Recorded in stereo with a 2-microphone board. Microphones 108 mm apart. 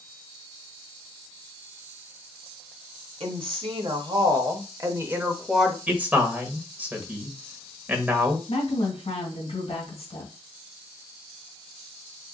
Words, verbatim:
In Siena Hall and the inner quad. "It's fine," said he. "And now?" Magdalen frowned and drew back a step.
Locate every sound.
3.2 s a woman speaking: 60° right (ahead or behind), 1.5 m; by 5.8 s centre (ahead or behind), 0.9 m
5.9 s a man speaking: 15° right (ahead or behind), 1.3 m
8.5 s a woman speaking: 55° left (ahead or behind), 3 m